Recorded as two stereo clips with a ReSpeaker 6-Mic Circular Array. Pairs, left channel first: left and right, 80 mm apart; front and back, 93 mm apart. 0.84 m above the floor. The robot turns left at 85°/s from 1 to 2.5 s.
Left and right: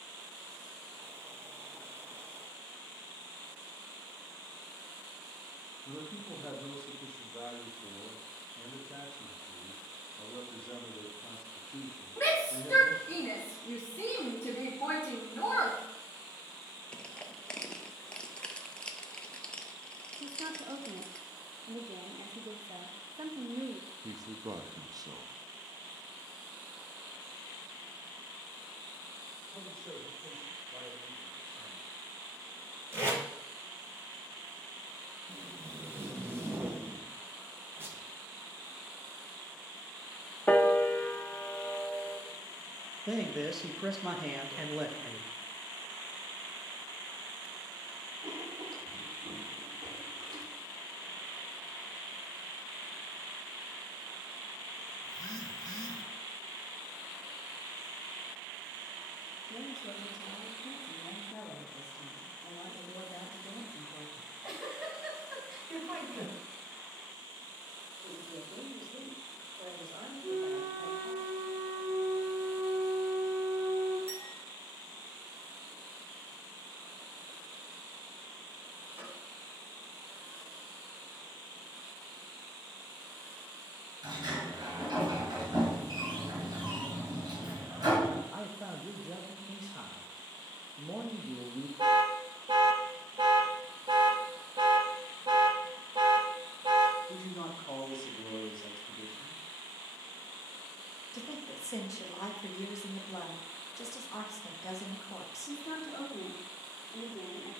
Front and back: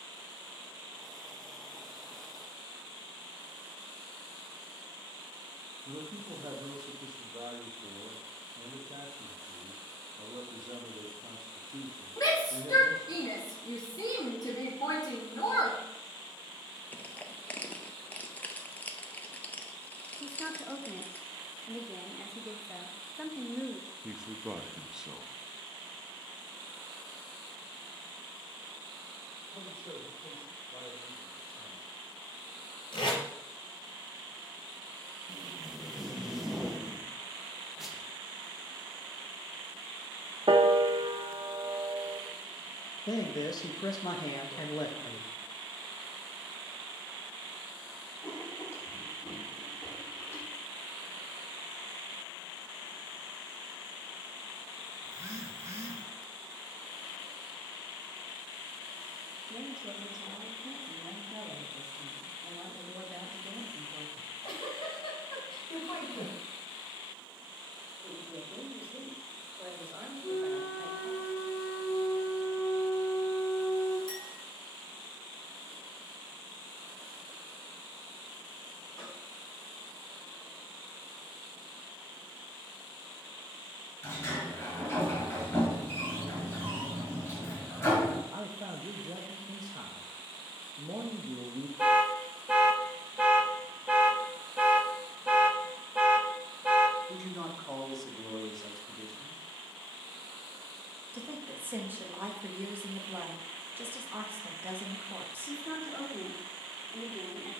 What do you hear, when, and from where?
5.8 s a man speaking: 160° left, 0.9 m
12.2 s a shout: 35° left, 1.7 m
16.9 s crushing: 35° left, 0.6 m
20.2 s a woman speaking: 85° right, 0.7 m
24.0 s a man speaking: 100° right, 0.5 m
29.5 s a man speaking: 30° right, 3 m
32.9 s tape being pulled: 30° right, 3 m
35.3 s tape being pulled: 95° right, 1.0 m
40.5 s a piano: 160° left, 0.5 m
43.1 s a man speaking: 5° right, 0.7 m
48.2 s writing: 65° right, 1.5 m
55.0 s a phone buzzing: 125° left, 1.2 m
59.5 s a woman speaking: 105° left, 1.4 m
64.2 s a giggle: 10° right, 3.5 m
68.0 s a woman speaking: 110° right, 1.4 m
70.2 s a flute: 60° right, 2.5 m
74.1 s a clink: 30° right, 2.5 m
79.0 s a gunshot: 30° right, 2.5 m
84.0 s a sliding door: 60° right, 3.5 m
88.3 s a man speaking: 170° right, 0.7 m
91.8 s an alarm: 100° right, 0.8 m
97.1 s a man speaking: 85° left, 1.4 m
101.1 s a woman speaking: 120° left, 1.1 m
105.5 s a woman speaking: 75° left, 1.8 m